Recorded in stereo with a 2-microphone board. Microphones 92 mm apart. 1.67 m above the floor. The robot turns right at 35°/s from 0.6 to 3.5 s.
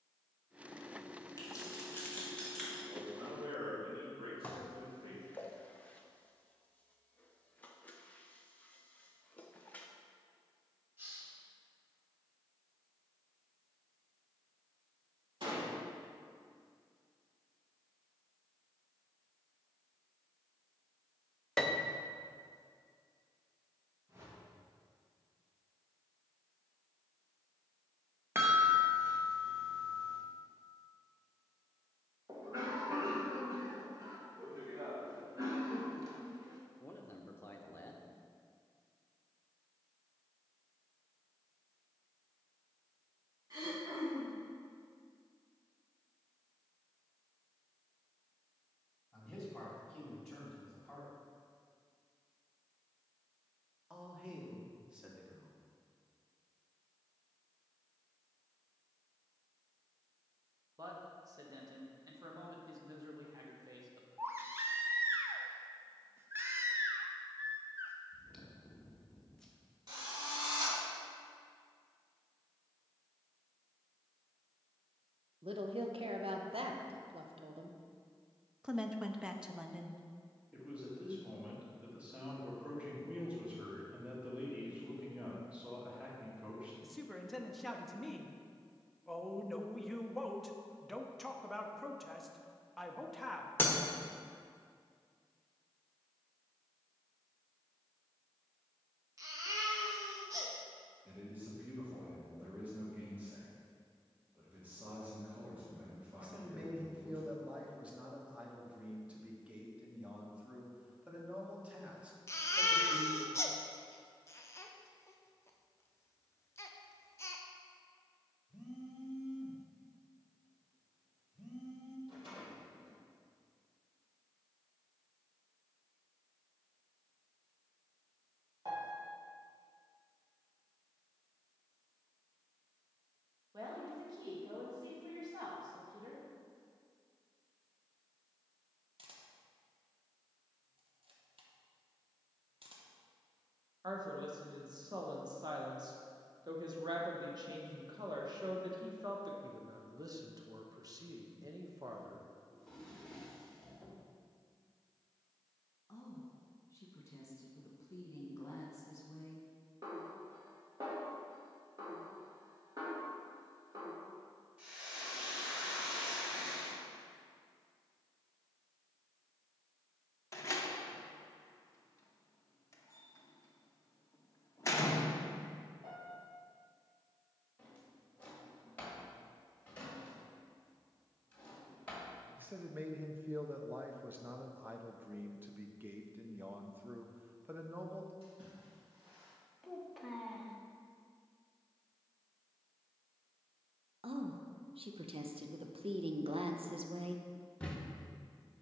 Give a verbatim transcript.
I was not aware of any breaks in communication. What do you have? One of them replied Latin. On his part, he would return to his apartment. "All hail," said the girl. But, said Denton, and for a moment his miserably haggard face "Little he'll care about that," Fluff told him. Clement went back to London. It was at this moment that the sound of approaching wheels was heard, and that the ladies, looking up, saw a hackney coach. The superintendent shouted to me, "Oh, no, you won't. Don't talk about protest. I won't have..." And it is a beautiful animal, there is no gainsaying. But of its size and colors are magnified. Something made him feel that life was not an idle dream to be gaped and yawned through, but a normal task. "Well, here's the key. Go and see for yourself," said Peter. Arthur listened in sullen silence, though his rapidly changing color showed that he felt that he would not listen to or proceed any farther. "Oh," she protested with a pleading glance his way. He said it made him feel that life was not an idle dream to be gaped and yawned through, but a normal... Papa. "Oh," she protested with a pleading glance his way.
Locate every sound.
1.4 s keys jangling: 40° left (ahead or behind), 1.6 m; by 2.8 s centre (ahead or behind), 1.6 m
2.9 s a man speaking: 45° right (ahead or behind), 2 m; by 5.4 s 65° right (ahead or behind), 2 m
4.4 s dishes clattering: 15° left (ahead or behind), 0.6 m
11.0 s a hiss: 25° right (ahead or behind), 1.3 m
15.4 s a door slam: 60° right (ahead or behind), 2.5 m
21.6 s a piano: 5° left (ahead or behind), 0.6 m
24.1 s a whoosh: 30° right (ahead or behind), 1.5 m
28.4 s a chime: 25° right (ahead or behind), 1.1 m
32.3 s a cough: 40° right (ahead or behind), 1.8 m
36.8 s a man speaking: 25° left (ahead or behind), 0.8 m
43.5 s throat clearing: 40° right (ahead or behind), 1.4 m
49.1 s a man speaking: 5° left (ahead or behind), 2 m
53.9 s a man speaking: 10° right (ahead or behind), 1.5 m
60.8 s a man speaking: 40° right (ahead or behind), 1.1 m
64.2 s a baby crying: 25° right (ahead or behind), 0.6 m
68.1 s chewing: 5° left (ahead or behind), 1.1 m
69.9 s a drill: 45° right (ahead or behind), 2 m
75.4 s a woman speaking: 85° right, 0.7 m
78.6 s a woman speaking: 10° right (ahead or behind), 0.6 m
80.5 s a man speaking: 15° right (ahead or behind), 1.8 m
86.8 s a woman speaking: centre (ahead or behind), 0.7 m
93.6 s breaking glass: 25° left (ahead or behind), 1.0 m
99.2 s a baby crying: 35° right (ahead or behind), 1.2 m
101.0 s a man speaking: 20° right (ahead or behind), 1.7 m
106.2 s a man speaking: 15° right (ahead or behind), 1.3 m
112.3 s a baby crying: 30° left (ahead or behind), 0.6 m
118.5 s a phone buzzing: 10° right (ahead or behind), 1.4 m
122.1 s a rattle: 65° right (ahead or behind), 3 m
128.7 s a piano: 40° right (ahead or behind), 2.0 m
133.5 s a woman speaking: 45° right (ahead or behind), 1.9 m
139.0 s a camera shutter: 70° right (ahead or behind), 0.9 m
143.8 s a woman speaking: 50° right (ahead or behind), 1.1 m
149.4 s a man speaking: 40° right (ahead or behind), 0.8 m
152.5 s a drawer: 10° left (ahead or behind), 1.6 m
155.9 s a woman speaking: 35° left (ahead or behind), 1.4 m
159.8 s a snare drum: 40° right (ahead or behind), 2.0 m
164.6 s frying: 15° right (ahead or behind), 2 m
170.3 s a door slam: 30° left (ahead or behind), 0.6 m
175.8 s a piano: 55° right (ahead or behind), 3 m
177.6 s a drawer: 20° left (ahead or behind), 1.6 m
182.4 s a man speaking: 20° right (ahead or behind), 0.6 m
188.2 s a splash: 80° right, 2.5 m
189.6 s a child speaking: centre (ahead or behind), 1.2 m
194.0 s a woman speaking: 85° right, 0.6 m
197.6 s a thud: 10° left (ahead or behind), 1.0 m